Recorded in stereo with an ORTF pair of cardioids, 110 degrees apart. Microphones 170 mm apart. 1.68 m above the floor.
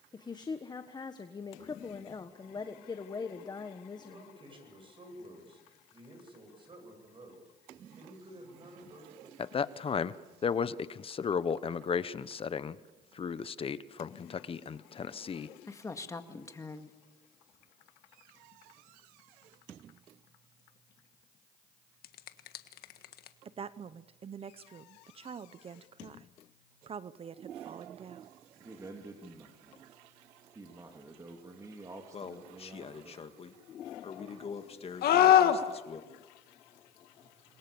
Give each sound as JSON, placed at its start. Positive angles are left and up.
{"t": 0.1, "sound": "a woman speaking", "azimuth_deg": 25, "distance_m": 1.4}
{"t": 4.0, "sound": "a man speaking", "azimuth_deg": -30, "distance_m": 9.5}
{"t": 9.4, "sound": "a man speaking", "azimuth_deg": 30, "distance_m": 1.1}
{"t": 15.7, "sound": "a woman speaking", "azimuth_deg": 15, "distance_m": 2.0}
{"t": 22.0, "sound": "a finger snap", "azimuth_deg": 65, "distance_m": 1.6}
{"t": 23.4, "sound": "a woman speaking", "azimuth_deg": -35, "distance_m": 0.9}
{"t": 28.6, "sound": "a man speaking", "azimuth_deg": -20, "distance_m": 3.0}
{"t": 32.1, "sound": "a man speaking", "azimuth_deg": 35, "distance_m": 2.0}
{"t": 35.0, "sound": "a scream", "azimuth_deg": 60, "distance_m": 2.0}